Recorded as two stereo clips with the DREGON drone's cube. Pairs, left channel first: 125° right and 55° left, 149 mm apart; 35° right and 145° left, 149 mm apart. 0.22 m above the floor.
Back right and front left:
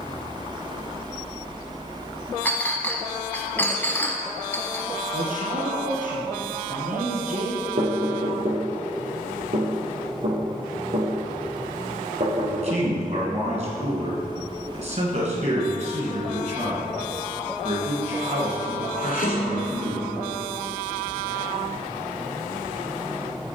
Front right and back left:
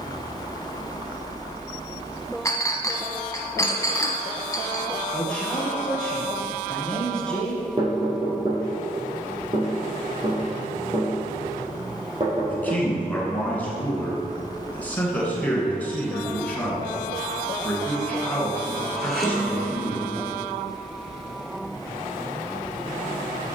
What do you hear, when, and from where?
2.5 s a clink: 65° right, 0.7 m
5.1 s a man speaking: 50° left, 2 m
7.8 s knocking: 90° left, 3 m
12.5 s a man speaking: 40° left, 2.5 m
19.0 s dishes clattering: 120° right, 1.9 m